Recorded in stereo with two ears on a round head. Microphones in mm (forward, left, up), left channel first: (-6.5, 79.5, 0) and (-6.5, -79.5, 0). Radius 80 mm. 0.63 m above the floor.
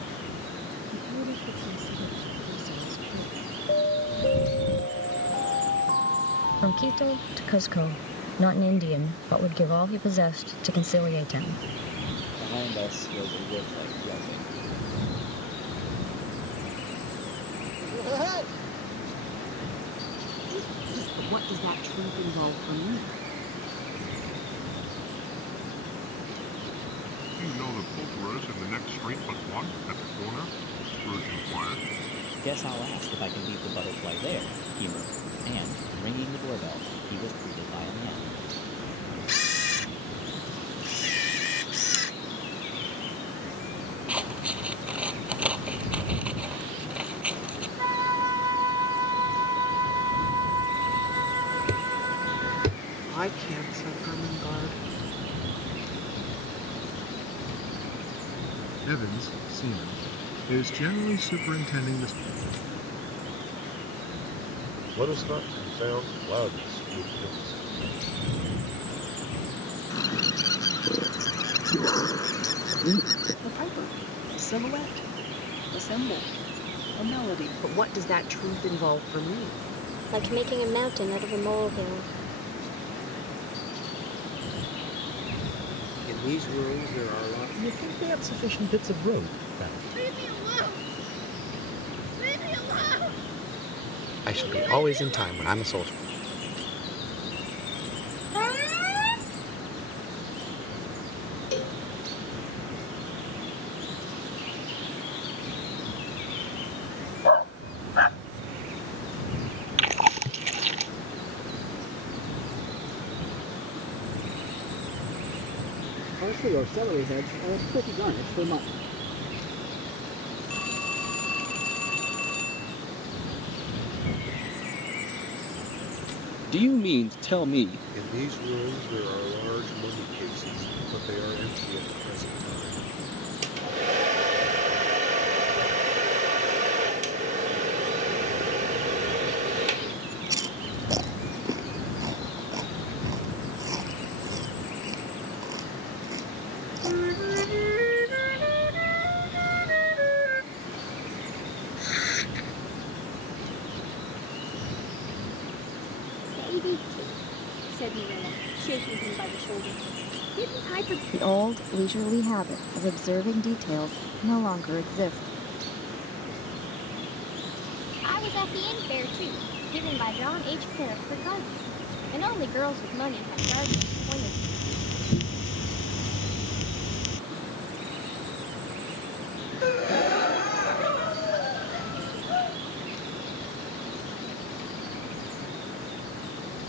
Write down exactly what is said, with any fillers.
Igihugu kirazira police in school. From Quito to Cuzco, not an Indian, but would give all he possessed to conciliate him. Behind us was a wolf-like yelping. But what does that truth involve for me? You know the poker is in the next street but one, at the corner? Scrooge inquired. Guess I'll ask if I can beat the butterfly there, he murmured, and, ringing the doorbell, he was greeted by a man. I can't, said Ermengarde. Evans, seaman, is generally superintending the... Let us not confound loudness with innocence. A piper, a silhouette, a symbol, a melody. But what does that truth involve for me? Like making a mountain out of a molehill. In these rooms there are a lot... Do you think they have sufficient bits of rope, Ralph? Leave me alone! Leave me alone! I shall be always in time when I'm a soldier. Parsley or celery heads are a pretty garnish for mutton. Do you mean to tell me? In these rooms there are large mummy cases, but they are empty at the present time. Baby Tate, said Marilla, shaking him by the shoulder. Didn't Piper... The old, leisurely habit of observing details no longer exists. I was at the inn fair, too, given by John H. Parrott for gardening. And only girls with money have guardians appointed.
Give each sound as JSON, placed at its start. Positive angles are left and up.
{"t": 0.9, "sound": "a woman speaking", "side_deg": -75}
{"t": 3.7, "sound": "an alarm", "side_deg": 60}
{"t": 6.6, "sound": "a woman speaking", "side_deg": 75}
{"t": 12.4, "sound": "a man speaking", "side_deg": 20}
{"t": 17.8, "sound": "laughter", "side_deg": -20}
{"t": 21.2, "sound": "a woman speaking", "side_deg": -85}
{"t": 27.4, "sound": "a man speaking", "side_deg": 10}
{"t": 32.4, "sound": "a man speaking", "side_deg": 15}
{"t": 39.3, "sound": "a camera shutter", "side_deg": 70}
{"t": 44.1, "sound": "scissors", "side_deg": -5}
{"t": 47.8, "sound": "a flute", "side_deg": -20}
{"t": 51.7, "sound": "a thud", "side_deg": -50}
{"t": 53.1, "sound": "a woman speaking", "side_deg": 5}
{"t": 58.9, "sound": "a man speaking", "side_deg": 80}
{"t": 65.0, "sound": "a man speaking", "side_deg": -30}
{"t": 69.9, "sound": "a bird", "side_deg": 20}
{"t": 73.4, "sound": "a woman speaking", "side_deg": 40}
{"t": 77.6, "sound": "a woman speaking", "side_deg": 60}
{"t": 80.1, "sound": "a woman speaking", "side_deg": -25}
{"t": 86.1, "sound": "a man speaking", "side_deg": 55}
{"t": 87.6, "sound": "a man speaking", "side_deg": -55}
{"t": 90.0, "sound": "a shout", "side_deg": -45}
{"t": 94.3, "sound": "a man speaking", "side_deg": 0}
{"t": 98.3, "sound": "an alarm", "side_deg": 10}
{"t": 101.5, "sound": "a cowbell", "side_deg": 65}
{"t": 107.2, "sound": "a dog barking", "side_deg": 70}
{"t": 109.8, "sound": "chewing", "side_deg": -35}
{"t": 116.2, "sound": "a man speaking", "side_deg": -40}
{"t": 120.5, "sound": "a phone ringing", "side_deg": 5}
{"t": 126.5, "sound": "a man speaking", "side_deg": 35}
{"t": 127.9, "sound": "a man speaking", "side_deg": -60}
{"t": 133.4, "sound": "a hair dryer", "side_deg": -40}
{"t": 140.3, "sound": "chewing", "side_deg": -20}
{"t": 146.8, "sound": "a flute", "side_deg": -55}
{"t": 151.8, "sound": "tearing paper", "side_deg": 65}
{"t": 156.4, "sound": "a woman speaking", "side_deg": 15}
{"t": 161.1, "sound": "a woman speaking", "side_deg": 25}
{"t": 168.0, "sound": "a woman speaking", "side_deg": 30}
{"t": 173.4, "sound": "a thud", "side_deg": 85}
{"t": 179.6, "sound": "a gasp", "side_deg": 55}